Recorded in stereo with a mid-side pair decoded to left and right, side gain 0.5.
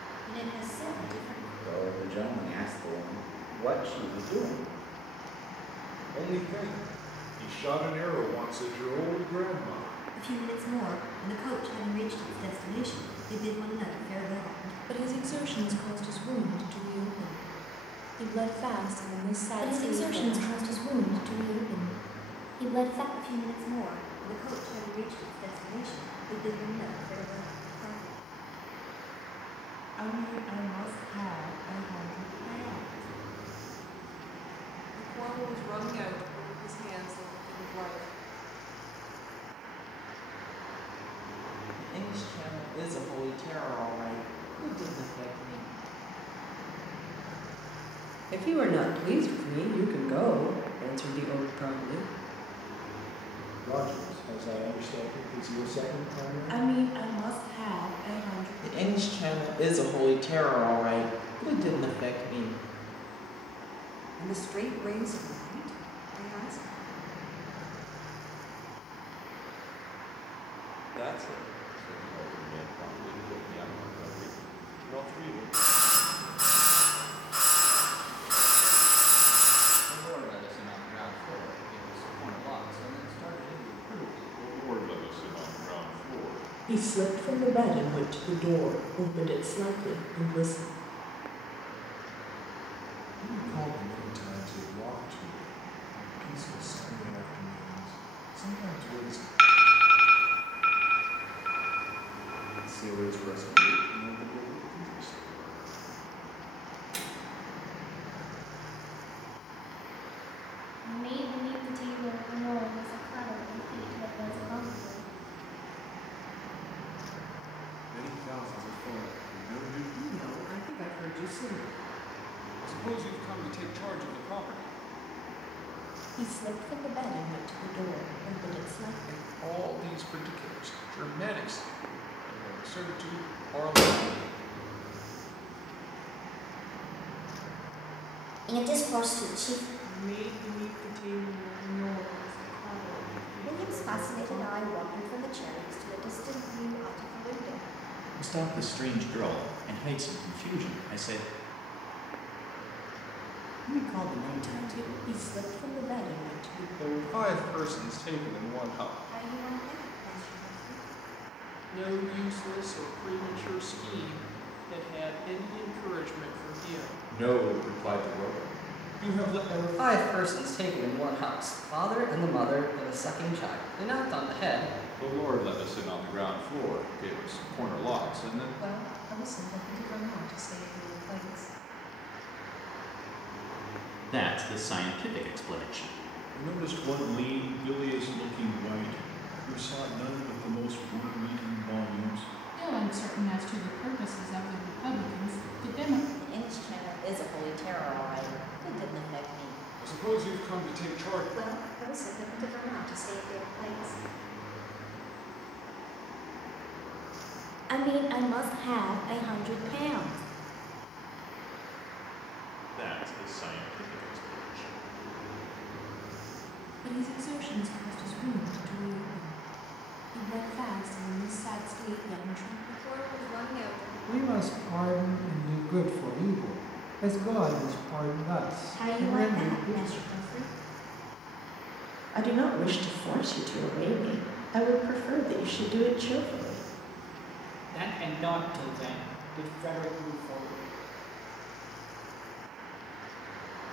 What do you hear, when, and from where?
0.3 s a woman speaking: 20° right, 0.7 m
1.6 s a man speaking: 60° right, 0.6 m
6.1 s a man speaking: 20° right, 0.6 m
10.2 s a woman speaking: straight ahead, 0.8 m
14.9 s a woman speaking: 40° right, 0.6 m
19.6 s a woman speaking: straight ahead, 0.7 m
23.1 s a woman speaking: 70° left, 0.6 m
30.0 s a woman speaking: 10° right, 0.8 m
34.9 s a woman speaking: 30° right, 0.7 m
41.8 s a woman speaking: 5° right, 0.8 m
48.3 s a woman speaking: 45° right, 0.6 m
53.6 s a man speaking: 65° left, 0.5 m
56.5 s a woman speaking: 5° right, 0.8 m
58.6 s a woman speaking: 65° left, 0.5 m
64.2 s a woman speaking: 5° right, 0.7 m
71.0 s a man speaking: straight ahead, 0.6 m
75.5 s a doorbell: 5° right, 0.7 m
79.9 s a man speaking: 10° right, 0.8 m
84.4 s a man speaking: 35° left, 0.6 m
86.7 s a woman speaking: straight ahead, 0.7 m
93.2 s a man speaking: straight ahead, 0.7 m
99.4 s an alarm: 15° right, 0.6 m
102.6 s a man speaking: 60° right, 0.7 m
106.9 s a microwave: 30° right, 0.5 m
110.8 s a woman speaking: 15° left, 0.6 m
117.9 s a man speaking: 25° left, 0.6 m
119.9 s a man speaking: 5° right, 0.8 m
122.6 s a man speaking: 40° left, 0.6 m
126.2 s a woman speaking: 35° left, 0.6 m
129.1 s a man speaking: 10° right, 0.7 m
133.8 s a pop: 5° right, 0.5 m
138.5 s a woman speaking: 10° right, 0.7 m
139.8 s a woman speaking: 5° left, 0.7 m
143.4 s a woman speaking: 45° right, 0.6 m
148.2 s a man speaking: 65° right, 0.7 m
153.7 s a man speaking: 40° left, 0.6 m
155.1 s a woman speaking: 25° left, 0.6 m
156.8 s a man speaking: 35° left, 0.5 m
159.1 s a woman speaking: 45° right, 0.7 m
161.7 s a woman speaking: 10° left, 0.6 m
167.1 s a man speaking: 15° right, 0.8 m
169.5 s a man speaking: 20° right, 0.8 m
175.0 s a man speaking: 20° left, 0.6 m
178.6 s a woman speaking: 30° left, 0.6 m
184.1 s a man speaking: 5° right, 0.9 m
186.3 s a man speaking: 55° right, 0.6 m
192.6 s a woman speaking: 5° right, 0.8 m
196.2 s a woman speaking: 55° right, 0.6 m
199.8 s a man speaking: 25° right, 0.7 m
201.3 s a woman speaking: 25° right, 0.6 m
207.7 s a woman speaking: 50° right, 0.5 m
212.8 s a man speaking: 25° right, 0.7 m
216.8 s a woman speaking: 10° right, 0.9 m
222.7 s a woman speaking: 65° left, 0.6 m
224.1 s a man speaking: 15° right, 0.8 m
228.8 s a woman speaking: 65° right, 0.7 m
232.1 s a woman speaking: 60° right, 0.7 m
237.7 s a man speaking: 40° right, 0.6 m